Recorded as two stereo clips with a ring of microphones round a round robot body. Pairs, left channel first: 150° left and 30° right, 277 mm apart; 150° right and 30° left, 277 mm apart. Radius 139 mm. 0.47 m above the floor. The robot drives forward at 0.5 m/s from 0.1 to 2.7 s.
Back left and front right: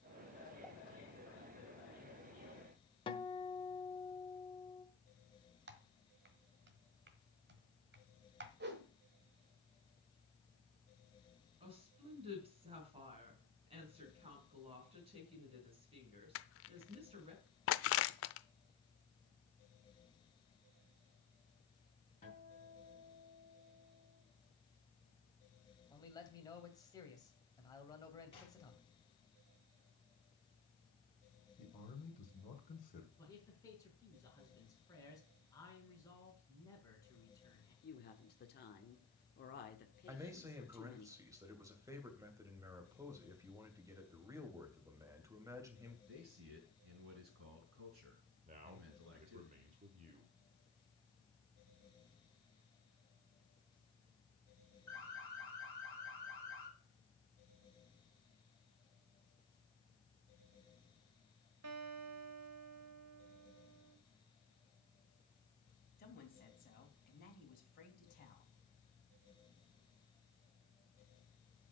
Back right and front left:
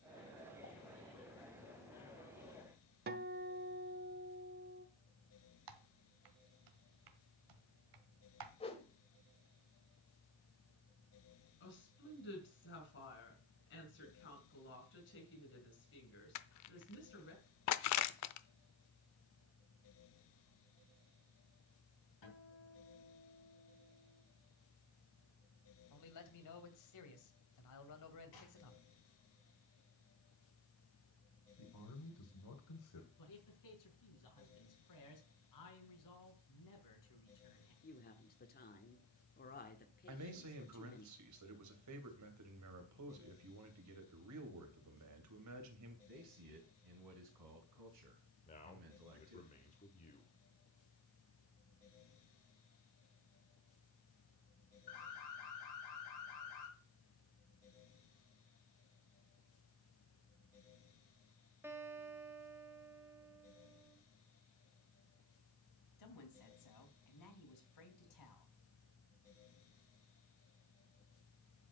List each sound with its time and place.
0.6 s a pop: 120° right, 3.5 m
3.1 s a guitar: 80° left, 1.1 m
5.7 s typing on a keyboard: 25° left, 1.4 m
8.6 s a whoosh: 80° right, 1.6 m
11.6 s a woman speaking: 100° right, 5 m
16.4 s crushing: 170° right, 0.6 m
22.2 s a guitar: 140° right, 7.5 m
25.9 s a man speaking: 135° right, 2.5 m
28.3 s knocking: 140° right, 7.5 m
31.6 s a man speaking: 150° right, 2.5 m
33.2 s a man speaking: 130° right, 5 m
37.8 s a woman speaking: straight behind, 1.5 m
40.1 s a man speaking: 50° left, 3 m
46.1 s a man speaking: 15° left, 3.5 m
48.5 s a man speaking: 90° right, 1.3 m
54.9 s an alarm: 130° right, 6.5 m
61.6 s a guitar: 55° right, 2.5 m
66.0 s a woman speaking: 150° right, 3.5 m